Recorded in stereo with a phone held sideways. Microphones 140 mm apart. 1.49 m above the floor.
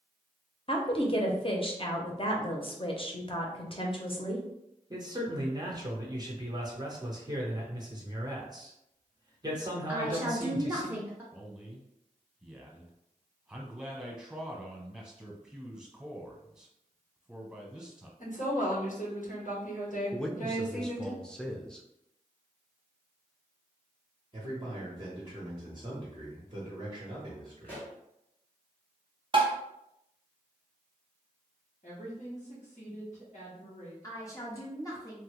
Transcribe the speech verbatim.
How could he get a fish out with that little switch? She thought contemptuously. It's certainly natural that you should be less restless here than at Missus Muret's. Yet somehow I I don't shall do seem to see. nothing. Only, he added, I'm glad I trod on Master Pugh's cords, for by this time... And so well understood, returned Don Quixote. A witness of this fall says, every buyer then determines in some degree the direction of industry. Everything succeeded to admiration. I shall do nothing.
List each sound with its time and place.
0.7 s a woman speaking: 40° left (ahead or behind), 0.6 m
4.9 s a man speaking: 30° right (ahead or behind), 0.9 m
9.9 s a woman speaking: 10° right (ahead or behind), 1.0 m
11.3 s a man speaking: 5° right (ahead or behind), 0.8 m
18.2 s a woman speaking: 65° left (ahead or behind), 1.2 m
20.1 s a man speaking: 5° left (ahead or behind), 0.5 m
24.3 s a man speaking: 35° right (ahead or behind), 0.9 m
27.6 s a pop: 10° left (ahead or behind), 1.0 m
29.3 s tapping: 35° right (ahead or behind), 0.5 m
31.8 s a woman speaking: 60° left (ahead or behind), 1.0 m
34.0 s a woman speaking: 25° left (ahead or behind), 1.2 m